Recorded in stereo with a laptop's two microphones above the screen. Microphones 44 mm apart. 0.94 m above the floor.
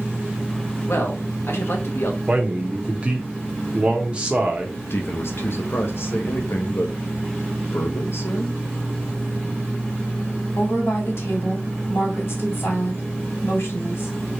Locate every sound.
0.9 s a man speaking: 65° left (ahead or behind), 1.1 m
2.3 s a man speaking: 25° right (ahead or behind), 1.1 m
4.9 s a man speaking: 65° left (ahead or behind), 0.9 m
10.6 s a woman speaking: 65° left (ahead or behind), 2.5 m